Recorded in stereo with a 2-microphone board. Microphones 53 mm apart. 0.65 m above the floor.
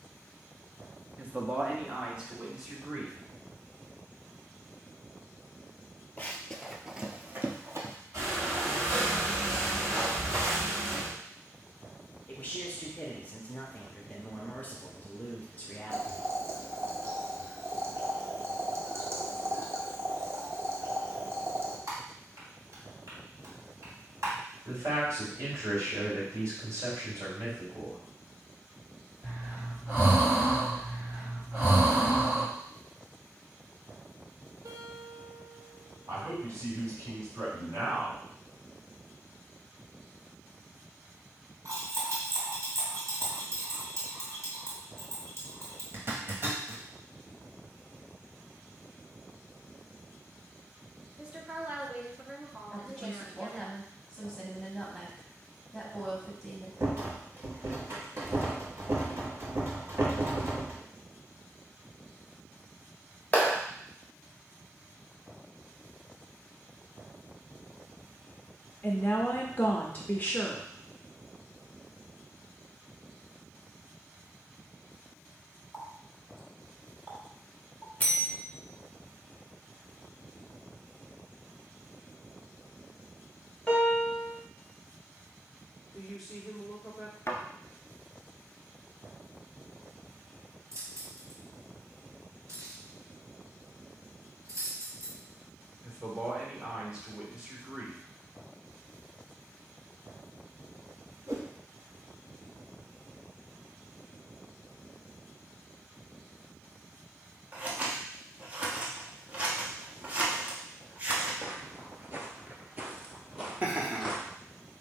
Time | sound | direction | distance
1.2 | a man speaking | 25° right (ahead or behind) | 0.6 m
6.2 | running footsteps | 30° left (ahead or behind) | 0.7 m
8.1 | breathing | 65° right (ahead or behind) | 2 m
12.3 | a man speaking | 30° left (ahead or behind) | 0.7 m
15.9 | boiling | 50° right (ahead or behind) | 0.7 m
21.9 | typing on a keyboard | 75° right (ahead or behind) | 1.6 m
24.6 | a man speaking | 70° right (ahead or behind) | 2 m
29.2 | breathing | 40° right (ahead or behind) | 1.9 m
34.6 | a guitar | 80° right | 1.7 m
36.1 | a man speaking | 60° right (ahead or behind) | 2.5 m
41.6 | cutlery clinking | 70° right (ahead or behind) | 2 m
45.9 | a zipper | 45° right (ahead or behind) | 1.1 m
51.2 | a woman speaking | 20° right (ahead or behind) | 1.1 m
52.7 | a woman speaking | 10° right (ahead or behind) | 1.2 m
56.8 | a rattle | 55° right (ahead or behind) | 1.3 m
63.3 | a clap | 25° left (ahead or behind) | 1.1 m
68.8 | a woman speaking | 30° left (ahead or behind) | 0.5 m
75.7 | a running tap | 5° right (ahead or behind) | 1.4 m
78.0 | a bell | 25° left (ahead or behind) | 0.8 m
83.7 | a piano | 20° left (ahead or behind) | 1.1 m
85.9 | a woman speaking | centre (ahead or behind) | 1.5 m
87.3 | a thud | 50° left (ahead or behind) | 0.8 m
90.7 | keys jangling | 70° right (ahead or behind) | 1.7 m
95.8 | a man speaking | 20° right (ahead or behind) | 1.8 m
101.3 | a whoosh | 75° right (ahead or behind) | 1.4 m
107.5 | scissors | 25° right (ahead or behind) | 0.9 m
111.4 | footsteps | 35° right (ahead or behind) | 0.9 m
113.6 | laughter | 25° right (ahead or behind) | 0.9 m